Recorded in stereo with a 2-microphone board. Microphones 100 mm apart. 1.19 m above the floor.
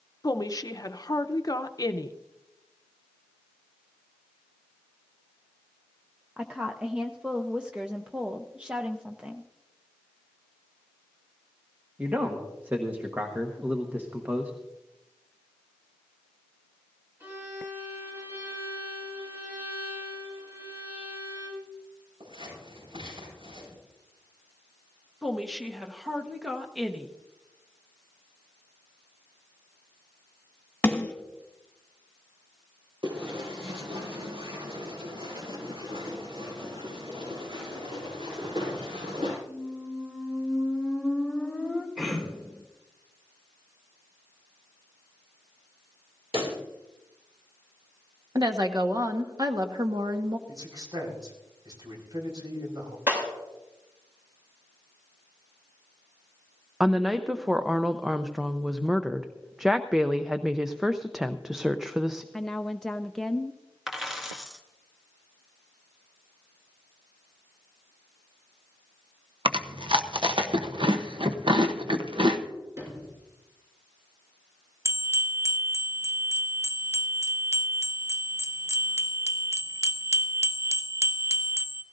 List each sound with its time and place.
0.2 s a woman speaking: 40° left (ahead or behind), 0.7 m
6.4 s a woman speaking: 10° right (ahead or behind), 0.7 m
12.0 s a man speaking: 20° right (ahead or behind), 1.2 m
17.2 s a violin: 20° right (ahead or behind), 6.5 m
22.2 s scissors: 85° right, 9 m
25.2 s a woman speaking: centre (ahead or behind), 1.2 m
30.8 s a snare drum: 20° left (ahead or behind), 1.6 m
33.0 s footsteps: 60° right (ahead or behind), 2.5 m; by 39.3 s 80° right, 8.5 m
39.5 s a squeak: centre (ahead or behind), 1.3 m
42.0 s throat clearing: 5° right (ahead or behind), 7 m
46.3 s a pop: 75° right (ahead or behind), 2.5 m
48.4 s a woman speaking: 45° right (ahead or behind), 1.2 m
50.5 s a man speaking: 45° right (ahead or behind), 4.5 m
53.1 s breaking glass: 20° right (ahead or behind), 6.5 m
56.8 s a woman speaking: 5° right (ahead or behind), 0.5 m
62.3 s a woman speaking: 5° left (ahead or behind), 0.5 m
63.9 s a dropped coin: 5° right (ahead or behind), 1.9 m
69.5 s chewing: 60° right (ahead or behind), 0.9 m
72.8 s a sliding door: 30° right (ahead or behind), 7 m
74.8 s a bell: 30° right (ahead or behind), 0.6 m